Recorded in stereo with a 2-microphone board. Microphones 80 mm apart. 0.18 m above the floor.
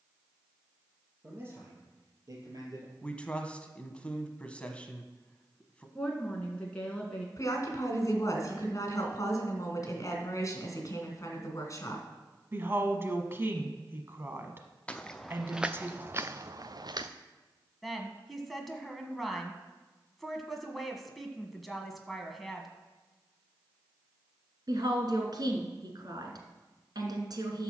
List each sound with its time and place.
1.2 s a man speaking: 25° right (ahead or behind), 4 m; by 2.9 s 55° right (ahead or behind), 4 m
3.0 s a man speaking: 15° left (ahead or behind), 1.1 m
6.0 s a woman speaking: 15° left (ahead or behind), 1.8 m
7.4 s a woman speaking: 45° left (ahead or behind), 2 m
12.5 s a woman speaking: 30° right (ahead or behind), 1.2 m
14.9 s footsteps: 15° left (ahead or behind), 0.9 m; by 17.1 s 65° right (ahead or behind), 0.9 m
17.8 s a woman speaking: centre (ahead or behind), 1.4 m
24.7 s a woman speaking: 55° right (ahead or behind), 1.9 m